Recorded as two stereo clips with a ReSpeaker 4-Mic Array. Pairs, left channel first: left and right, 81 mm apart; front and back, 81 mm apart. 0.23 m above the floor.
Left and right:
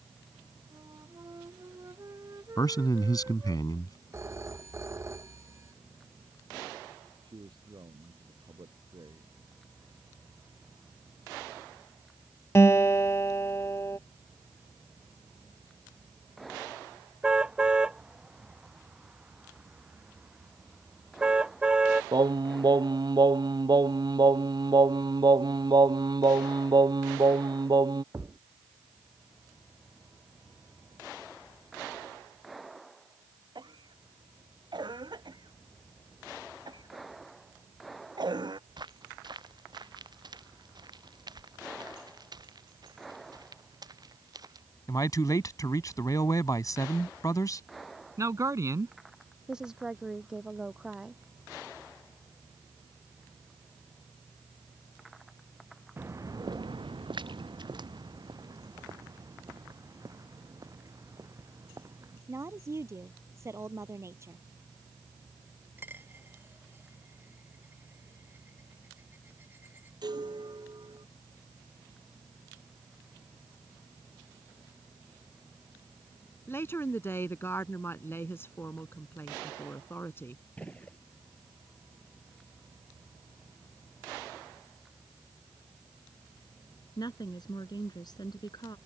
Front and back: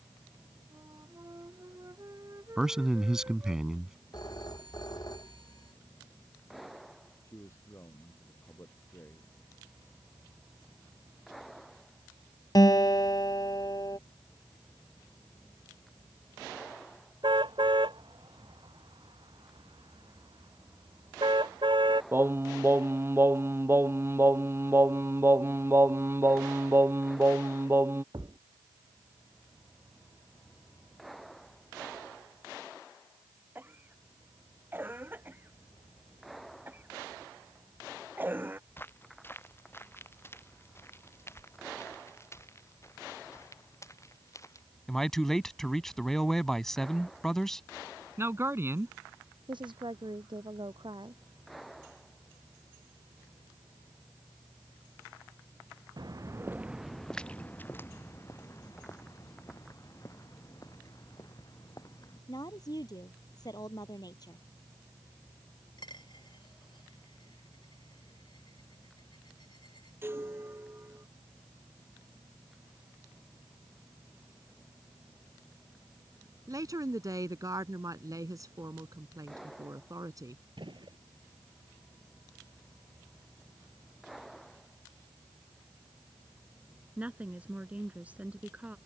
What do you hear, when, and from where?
0.7 s a flute: 135° right
2.6 s a man speaking: 95° left
4.1 s a phone ringing: 35° right
7.2 s a man speaking: 55° right
12.6 s a guitar: 35° left
17.2 s a car horn: 170° right
22.1 s singing: 120° right
28.1 s a thud: 150° right
33.5 s a cough: 115° right
38.7 s footsteps: 65° right; by 44.7 s 50° right
44.9 s a man speaking: 80° left
48.2 s a man speaking: 130° right
49.5 s a woman speaking: 170° right
56.0 s footsteps: 150° right; by 62.2 s 40° right
62.3 s a woman speaking: 35° right
65.8 s a dropped coin: 25° right
70.0 s a chime: 120° right
76.5 s a woman speaking: 145° left
80.6 s a gunshot: 165° left
87.0 s a woman speaking: 110° left